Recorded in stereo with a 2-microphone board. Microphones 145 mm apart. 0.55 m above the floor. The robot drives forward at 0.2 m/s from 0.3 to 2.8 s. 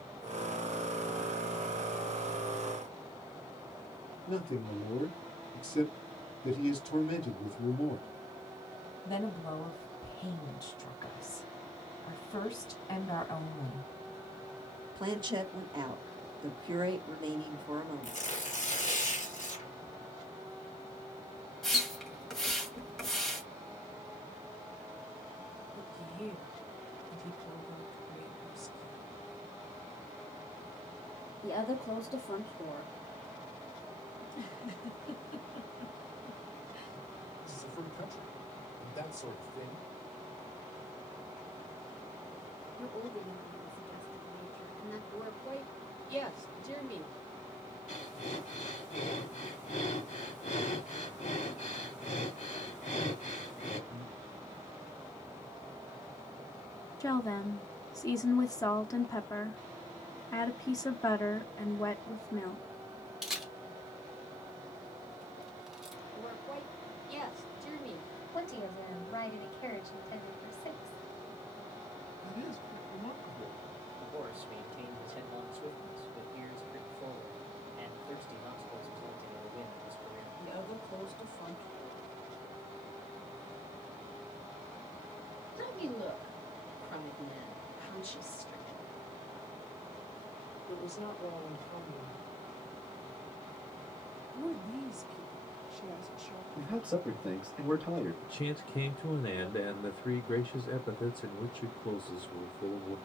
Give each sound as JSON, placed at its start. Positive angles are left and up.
{"t": 4.3, "sound": "a man speaking", "side_deg": 45, "distance_m": 1.5}
{"t": 9.1, "sound": "a woman speaking", "side_deg": 25, "distance_m": 3.5}
{"t": 14.9, "sound": "a woman speaking", "side_deg": -35, "distance_m": 1.0}
{"t": 18.0, "sound": "tearing paper", "side_deg": 55, "distance_m": 1.4}
{"t": 21.6, "sound": "a splash", "side_deg": 5, "distance_m": 2.0}
{"t": 25.8, "sound": "a woman speaking", "side_deg": 0, "distance_m": 2.5}
{"t": 31.4, "sound": "a woman speaking", "side_deg": 25, "distance_m": 1.0}
{"t": 34.2, "sound": "a giggle", "side_deg": 70, "distance_m": 1.7}
{"t": 37.4, "sound": "a man speaking", "side_deg": 25, "distance_m": 2.5}
{"t": 42.8, "sound": "a woman speaking", "side_deg": 15, "distance_m": 1.9}
{"t": 45.1, "sound": "a woman speaking", "side_deg": 25, "distance_m": 1.5}
{"t": 47.9, "sound": "breathing", "side_deg": 55, "distance_m": 1.6}
{"t": 53.9, "sound": "breathing", "side_deg": -45, "distance_m": 0.7}
{"t": 57.0, "sound": "a woman speaking", "side_deg": 25, "distance_m": 0.6}
{"t": 63.2, "sound": "a camera shutter", "side_deg": 0, "distance_m": 1.6}
{"t": 66.2, "sound": "a woman speaking", "side_deg": 0, "distance_m": 2.0}
{"t": 68.3, "sound": "a woman speaking", "side_deg": 25, "distance_m": 3.5}
{"t": 72.2, "sound": "a man speaking", "side_deg": 55, "distance_m": 1.9}
{"t": 74.0, "sound": "a man speaking", "side_deg": -10, "distance_m": 1.8}
{"t": 80.4, "sound": "a woman speaking", "side_deg": 30, "distance_m": 2.0}
{"t": 85.5, "sound": "a woman speaking", "side_deg": 15, "distance_m": 3.0}
{"t": 90.7, "sound": "a woman speaking", "side_deg": 45, "distance_m": 1.8}
{"t": 94.3, "sound": "a woman speaking", "side_deg": -5, "distance_m": 1.2}
{"t": 96.5, "sound": "a man speaking", "side_deg": -10, "distance_m": 2.5}
{"t": 98.2, "sound": "a man speaking", "side_deg": 35, "distance_m": 0.7}